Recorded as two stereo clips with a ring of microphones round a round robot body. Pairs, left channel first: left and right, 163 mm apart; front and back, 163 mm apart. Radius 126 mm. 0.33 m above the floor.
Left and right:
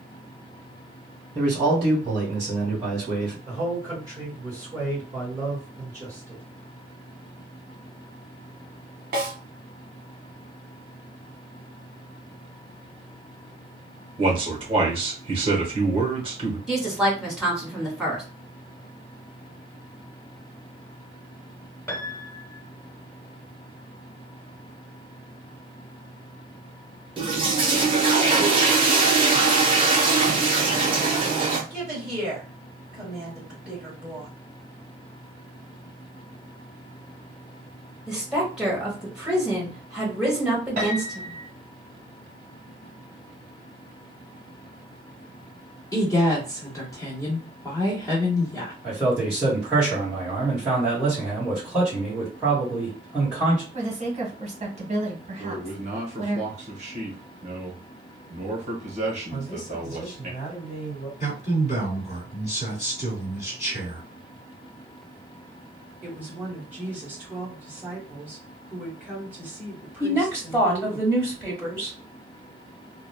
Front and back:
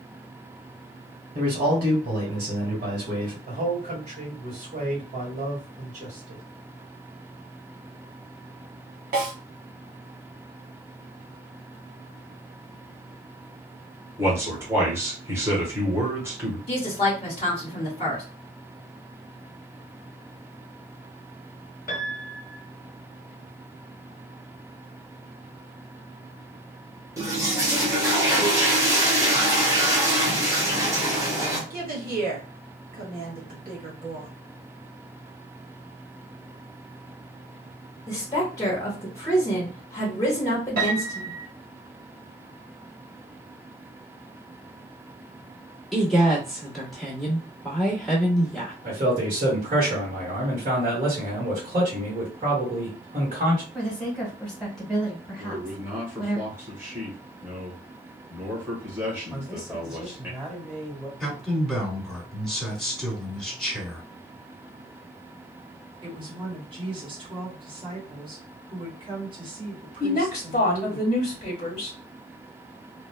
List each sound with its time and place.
1.4 s a man speaking: 155° right, 1.8 m
3.5 s a man speaking: 155° right, 2.0 m
9.1 s a snare drum: 130° right, 0.9 m
14.2 s a man speaking: 115° right, 1.1 m
16.7 s a woman speaking: 5° right, 1.3 m
21.9 s a piano: 15° left, 1.3 m
27.2 s a toilet flushing: 120° right, 0.8 m
31.7 s a woman speaking: 175° right, 1.7 m
38.1 s a woman speaking: 15° right, 1.2 m
40.8 s a piano: 140° right, 1.6 m
45.9 s a woman speaking: 90° left, 1.5 m
48.8 s a man speaking: 170° right, 1.5 m
53.7 s a woman speaking: 85° right, 1.1 m
55.4 s a man speaking: 110° right, 1.2 m
59.3 s a man speaking: 95° left, 1.8 m
61.2 s a man speaking: 85° left, 1.9 m
66.0 s a woman speaking: 160° right, 1.3 m
70.0 s a woman speaking: 5° left, 1.1 m